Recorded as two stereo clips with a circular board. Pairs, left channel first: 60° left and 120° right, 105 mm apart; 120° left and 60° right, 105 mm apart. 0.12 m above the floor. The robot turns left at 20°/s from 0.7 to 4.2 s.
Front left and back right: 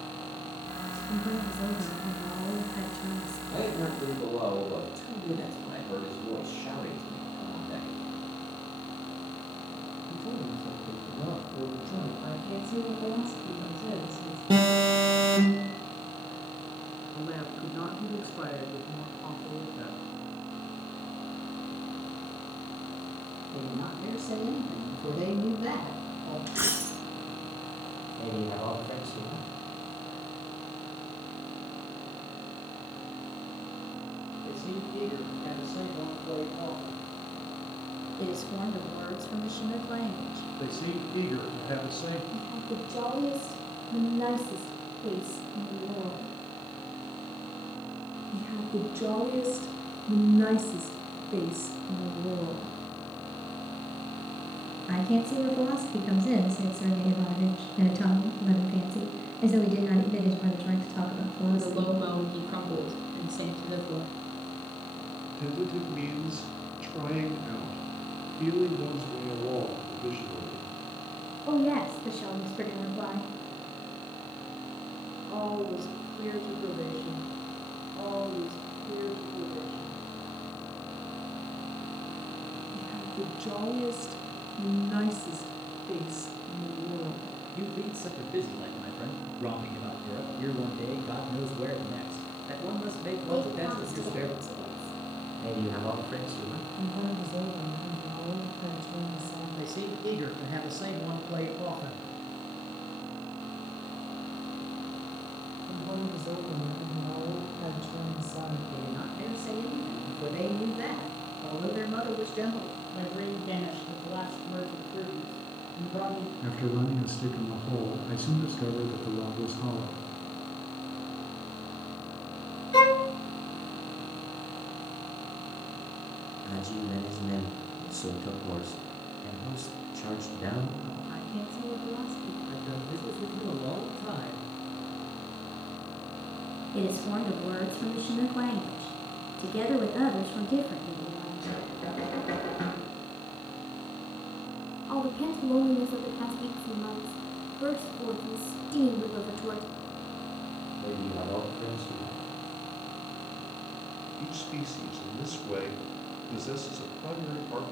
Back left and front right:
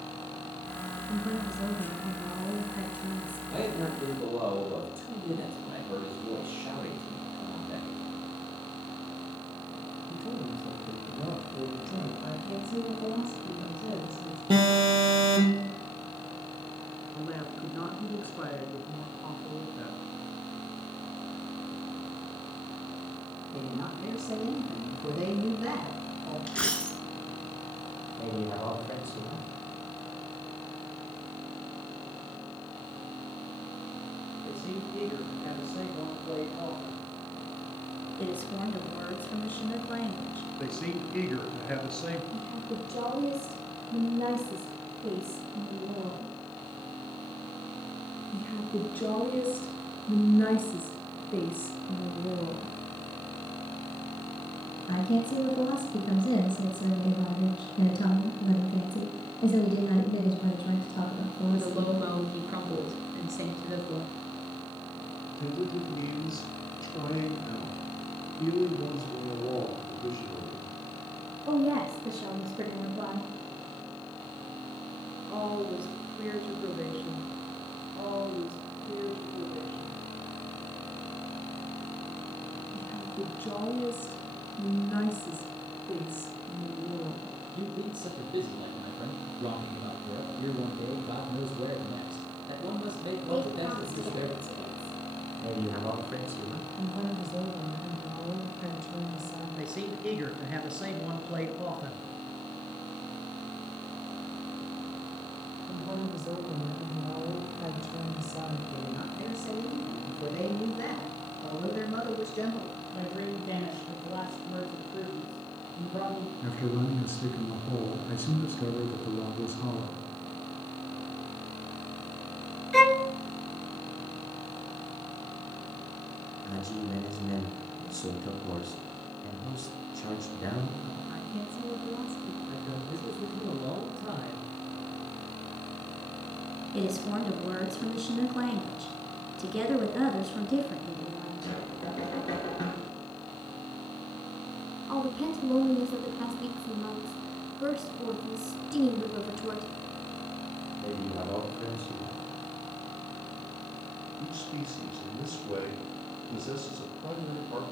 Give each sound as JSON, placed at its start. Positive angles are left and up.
{"t": 1.1, "sound": "a woman speaking", "azimuth_deg": 30, "distance_m": 1.1}
{"t": 3.5, "sound": "a man speaking", "azimuth_deg": 25, "distance_m": 3.0}
{"t": 10.1, "sound": "a man speaking", "azimuth_deg": 35, "distance_m": 2.5}
{"t": 12.2, "sound": "a woman speaking", "azimuth_deg": 90, "distance_m": 4.0}
{"t": 14.5, "sound": "an alarm", "azimuth_deg": -90, "distance_m": 3.0}
{"t": 17.1, "sound": "a woman speaking", "azimuth_deg": 95, "distance_m": 1.1}
{"t": 23.5, "sound": "a woman speaking", "azimuth_deg": -115, "distance_m": 3.5}
{"t": 26.5, "sound": "a dropped coin", "azimuth_deg": -170, "distance_m": 0.8}
{"t": 28.2, "sound": "a man speaking", "azimuth_deg": 55, "distance_m": 3.5}
{"t": 34.4, "sound": "a man speaking", "azimuth_deg": 55, "distance_m": 4.0}
{"t": 38.2, "sound": "a woman speaking", "azimuth_deg": 60, "distance_m": 1.3}
{"t": 40.6, "sound": "a man speaking", "azimuth_deg": 40, "distance_m": 1.7}
{"t": 42.3, "sound": "a woman speaking", "azimuth_deg": -70, "distance_m": 4.5}
{"t": 48.3, "sound": "a woman speaking", "azimuth_deg": -175, "distance_m": 1.8}
{"t": 54.9, "sound": "a woman speaking", "azimuth_deg": 140, "distance_m": 2.0}
{"t": 61.5, "sound": "a woman speaking", "azimuth_deg": -105, "distance_m": 1.7}
{"t": 65.4, "sound": "a man speaking", "azimuth_deg": 165, "distance_m": 2.0}
{"t": 71.5, "sound": "a woman speaking", "azimuth_deg": -20, "distance_m": 1.7}
{"t": 75.3, "sound": "a woman speaking", "azimuth_deg": -130, "distance_m": 1.4}
{"t": 78.0, "sound": "a woman speaking", "azimuth_deg": -80, "distance_m": 3.0}
{"t": 82.7, "sound": "a woman speaking", "azimuth_deg": 165, "distance_m": 1.2}
{"t": 87.5, "sound": "a man speaking", "azimuth_deg": -60, "distance_m": 1.5}
{"t": 93.3, "sound": "a woman speaking", "azimuth_deg": -160, "distance_m": 2.5}
{"t": 95.4, "sound": "a man speaking", "azimuth_deg": -60, "distance_m": 1.6}
{"t": 96.8, "sound": "a woman speaking", "azimuth_deg": -145, "distance_m": 2.5}
{"t": 99.6, "sound": "a man speaking", "azimuth_deg": -135, "distance_m": 1.6}
{"t": 105.7, "sound": "a woman speaking", "azimuth_deg": -115, "distance_m": 4.0}
{"t": 108.7, "sound": "a woman speaking", "azimuth_deg": 170, "distance_m": 1.8}
{"t": 112.9, "sound": "a man speaking", "azimuth_deg": 80, "distance_m": 3.0}
{"t": 116.4, "sound": "a man speaking", "azimuth_deg": 110, "distance_m": 1.5}
{"t": 122.7, "sound": "a violin", "azimuth_deg": 35, "distance_m": 0.9}
{"t": 126.5, "sound": "a man speaking", "azimuth_deg": 95, "distance_m": 1.8}
{"t": 131.1, "sound": "a woman speaking", "azimuth_deg": -60, "distance_m": 1.2}
{"t": 132.5, "sound": "a man speaking", "azimuth_deg": -5, "distance_m": 1.8}
{"t": 136.7, "sound": "a woman speaking", "azimuth_deg": 25, "distance_m": 1.2}
{"t": 141.4, "sound": "knocking", "azimuth_deg": 95, "distance_m": 1.8}
{"t": 144.9, "sound": "a woman speaking", "azimuth_deg": 15, "distance_m": 1.3}
{"t": 150.8, "sound": "a man speaking", "azimuth_deg": 50, "distance_m": 4.5}
{"t": 154.2, "sound": "a man speaking", "azimuth_deg": -35, "distance_m": 3.0}